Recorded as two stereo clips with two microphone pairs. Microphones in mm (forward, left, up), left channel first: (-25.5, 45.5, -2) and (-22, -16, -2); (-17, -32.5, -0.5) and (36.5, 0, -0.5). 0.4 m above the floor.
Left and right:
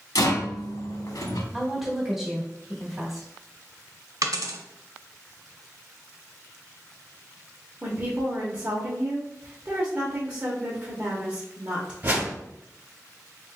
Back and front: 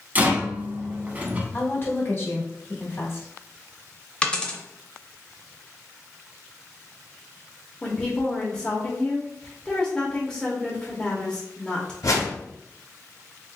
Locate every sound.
0.1 s a rattle: 95° left, 0.6 m
1.5 s a woman speaking: 170° right, 1.4 m
4.2 s a dropped coin: 75° right, 0.6 m
7.8 s a woman speaking: 85° right, 0.8 m
12.0 s a whoosh: 145° right, 1.2 m